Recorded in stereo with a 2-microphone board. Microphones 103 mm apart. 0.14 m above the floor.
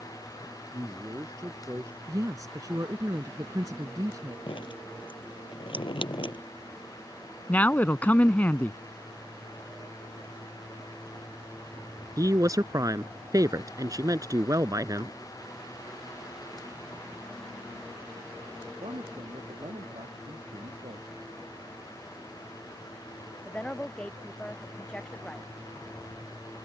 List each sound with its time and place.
0.7 s a man speaking: 30° right (ahead or behind)
2.1 s a woman speaking: 40° right (ahead or behind)
4.5 s dripping: 60° left (ahead or behind)
7.5 s a man speaking: 20° left (ahead or behind)
12.2 s a woman speaking: 40° right (ahead or behind)
18.8 s a man speaking: 85° right
23.4 s a woman speaking: 10° left (ahead or behind)